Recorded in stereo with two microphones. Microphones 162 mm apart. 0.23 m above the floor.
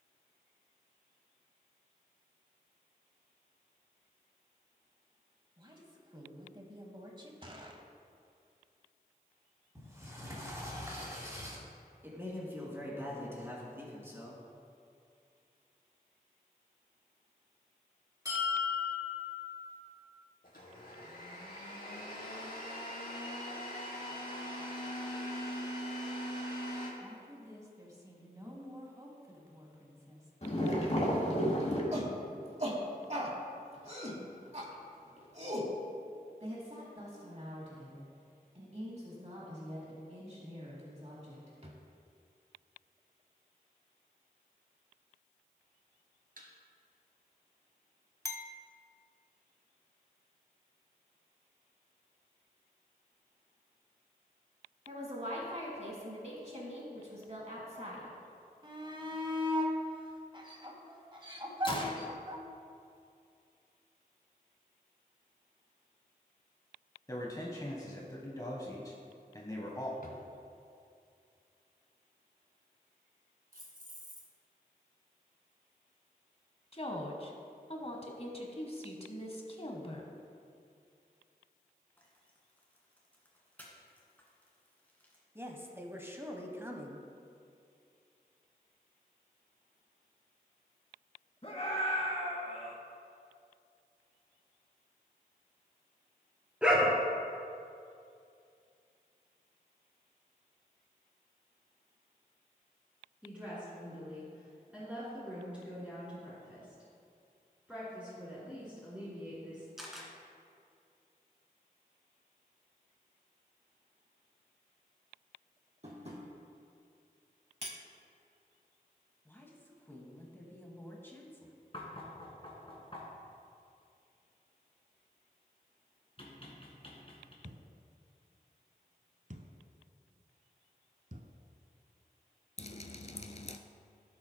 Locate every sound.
5.6 s a woman speaking: 30° right (ahead or behind), 1.4 m
7.4 s a gunshot: 30° right (ahead or behind), 0.8 m
9.8 s a sliding door: 20° right (ahead or behind), 2.5 m
12.0 s a man speaking: 15° right (ahead or behind), 2.5 m
18.2 s a bell: 20° right (ahead or behind), 3.5 m
20.4 s a blender: 65° left (ahead or behind), 3.5 m
27.0 s a woman speaking: 20° right (ahead or behind), 1.8 m
30.4 s boiling: 45° left (ahead or behind), 2 m
31.9 s a shout: 45° right (ahead or behind), 2 m
36.4 s a woman speaking: 45° right (ahead or behind), 2.0 m
41.6 s a drawer: 40° right (ahead or behind), 1.1 m
46.4 s a thud: 60° right (ahead or behind), 2.0 m
48.2 s a clink: 20° left (ahead or behind), 0.6 m
54.9 s a woman speaking: 45° right (ahead or behind), 2.0 m
58.6 s a shout: 30° right (ahead or behind), 1.4 m
61.6 s a gunshot: 35° left (ahead or behind), 1.0 m
67.1 s a man speaking: 20° left (ahead or behind), 1.2 m
70.0 s a drawer: 60° left (ahead or behind), 1.3 m
73.5 s keys jangling: 60° right (ahead or behind), 1.9 m
76.7 s a woman speaking: 40° left (ahead or behind), 1.3 m
82.0 s frying: 10° left (ahead or behind), 1.9 m
85.3 s a woman speaking: 15° right (ahead or behind), 1.1 m
91.4 s a scream: 40° left (ahead or behind), 1.9 m
96.6 s a dog barking: 5° right (ahead or behind), 1.8 m
103.2 s a woman speaking: 5° right (ahead or behind), 3 m
109.8 s a camera shutter: centre (ahead or behind), 1.9 m
115.8 s tapping: 40° right (ahead or behind), 2.5 m
117.6 s cutlery clinking: 40° right (ahead or behind), 0.8 m
119.2 s a woman speaking: 15° left (ahead or behind), 1.5 m
121.7 s knocking: 35° left (ahead or behind), 2 m
127.4 s a thud: 50° right (ahead or behind), 0.8 m
132.6 s dripping: 45° left (ahead or behind), 0.6 m